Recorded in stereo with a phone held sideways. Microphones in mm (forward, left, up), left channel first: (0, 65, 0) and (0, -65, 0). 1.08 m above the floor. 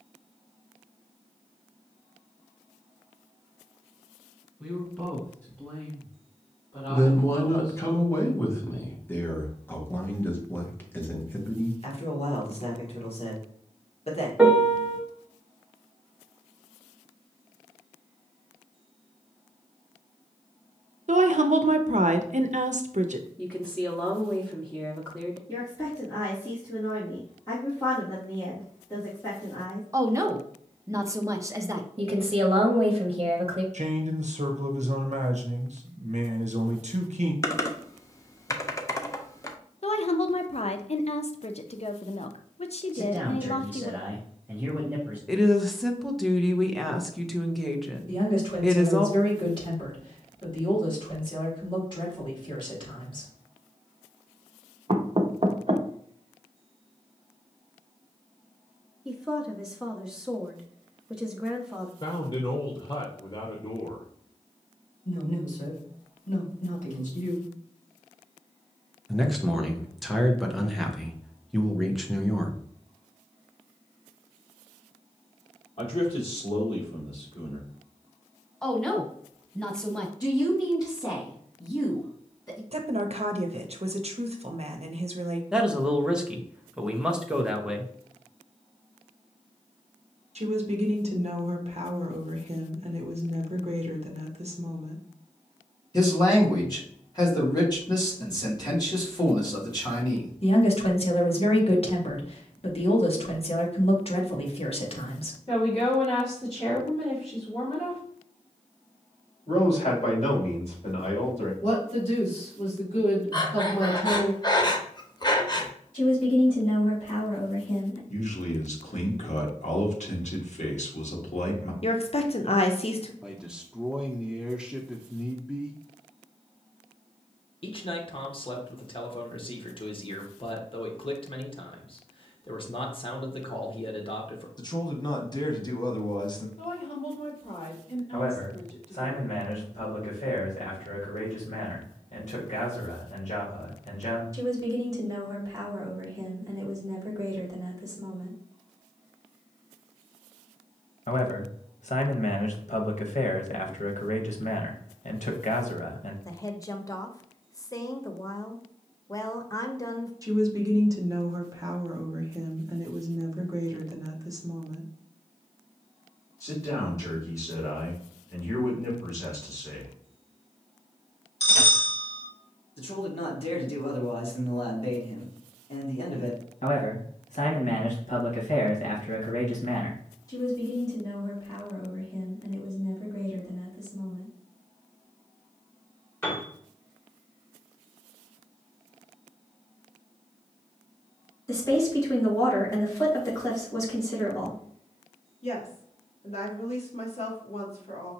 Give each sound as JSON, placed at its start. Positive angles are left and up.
{"t": 4.6, "sound": "a woman speaking", "side_deg": -5, "distance_m": 1.2}
{"t": 6.9, "sound": "a woman speaking", "side_deg": 20, "distance_m": 1.2}
{"t": 9.1, "sound": "a man speaking", "side_deg": 15, "distance_m": 1.2}
{"t": 11.8, "sound": "a man speaking", "side_deg": 50, "distance_m": 1.3}
{"t": 14.4, "sound": "a piano", "side_deg": -5, "distance_m": 1.3}
{"t": 21.1, "sound": "a woman speaking", "side_deg": -65, "distance_m": 0.6}
{"t": 23.4, "sound": "a woman speaking", "side_deg": 10, "distance_m": 0.6}
{"t": 25.5, "sound": "a woman speaking", "side_deg": 25, "distance_m": 2.0}
{"t": 29.9, "sound": "a woman speaking", "side_deg": -25, "distance_m": 0.6}
{"t": 32.0, "sound": "a woman speaking", "side_deg": -40, "distance_m": 0.8}
{"t": 33.7, "sound": "a man speaking", "side_deg": -60, "distance_m": 1.0}
{"t": 37.4, "sound": "typing on a keyboard", "side_deg": 25, "distance_m": 0.5}
{"t": 39.8, "sound": "a woman speaking", "side_deg": 55, "distance_m": 0.5}
{"t": 42.9, "sound": "a man speaking", "side_deg": -15, "distance_m": 0.8}
{"t": 45.3, "sound": "a woman speaking", "side_deg": 0, "distance_m": 0.8}
{"t": 48.1, "sound": "a woman speaking", "side_deg": 40, "distance_m": 2.5}
{"t": 54.9, "sound": "knocking", "side_deg": -50, "distance_m": 0.5}
{"t": 59.0, "sound": "a woman speaking", "side_deg": -5, "distance_m": 0.6}
{"t": 62.0, "sound": "a man speaking", "side_deg": 30, "distance_m": 0.8}
{"t": 65.0, "sound": "a man speaking", "side_deg": 75, "distance_m": 1.8}
{"t": 69.1, "sound": "a man speaking", "side_deg": 0, "distance_m": 0.8}
{"t": 75.8, "sound": "a man speaking", "side_deg": 50, "distance_m": 2.5}
{"t": 78.6, "sound": "a woman speaking", "side_deg": 5, "distance_m": 1.0}
{"t": 80.2, "sound": "a woman speaking", "side_deg": 30, "distance_m": 1.9}
{"t": 82.7, "sound": "a woman speaking", "side_deg": -55, "distance_m": 0.7}
{"t": 85.5, "sound": "a man speaking", "side_deg": -5, "distance_m": 0.8}
{"t": 90.3, "sound": "a woman speaking", "side_deg": -55, "distance_m": 1.0}
{"t": 95.9, "sound": "a man speaking", "side_deg": 30, "distance_m": 2.0}
{"t": 100.4, "sound": "a woman speaking", "side_deg": 50, "distance_m": 1.2}
{"t": 105.5, "sound": "a woman speaking", "side_deg": 50, "distance_m": 2.5}
{"t": 109.5, "sound": "a man speaking", "side_deg": 55, "distance_m": 2.5}
{"t": 111.6, "sound": "a woman speaking", "side_deg": 55, "distance_m": 2.5}
{"t": 113.3, "sound": "breathing", "side_deg": 35, "distance_m": 0.8}
{"t": 115.9, "sound": "a woman speaking", "side_deg": 60, "distance_m": 2.5}
{"t": 118.1, "sound": "a man speaking", "side_deg": 65, "distance_m": 1.3}
{"t": 121.8, "sound": "a woman speaking", "side_deg": 50, "distance_m": 0.6}
{"t": 123.2, "sound": "a man speaking", "side_deg": 0, "distance_m": 0.6}
{"t": 127.6, "sound": "a man speaking", "side_deg": 45, "distance_m": 1.0}
{"t": 134.6, "sound": "a man speaking", "side_deg": 35, "distance_m": 1.0}
{"t": 136.6, "sound": "a woman speaking", "side_deg": 45, "distance_m": 2.5}
{"t": 138.1, "sound": "a man speaking", "side_deg": 65, "distance_m": 1.8}
{"t": 144.3, "sound": "a woman speaking", "side_deg": -25, "distance_m": 1.6}
{"t": 151.1, "sound": "a man speaking", "side_deg": 65, "distance_m": 0.9}
{"t": 156.2, "sound": "a woman speaking", "side_deg": 25, "distance_m": 0.7}
{"t": 160.2, "sound": "a woman speaking", "side_deg": -25, "distance_m": 0.9}
{"t": 166.4, "sound": "a man speaking", "side_deg": 25, "distance_m": 2.5}
{"t": 171.4, "sound": "a bell", "side_deg": 55, "distance_m": 2.5}
{"t": 172.8, "sound": "a man speaking", "side_deg": 50, "distance_m": 1.7}
{"t": 176.6, "sound": "a man speaking", "side_deg": 65, "distance_m": 1.5}
{"t": 180.3, "sound": "a woman speaking", "side_deg": 30, "distance_m": 2.0}
{"t": 186.2, "sound": "a piano", "side_deg": 15, "distance_m": 2.0}
{"t": 191.5, "sound": "a woman speaking", "side_deg": 25, "distance_m": 1.7}
{"t": 195.4, "sound": "a woman speaking", "side_deg": 55, "distance_m": 1.5}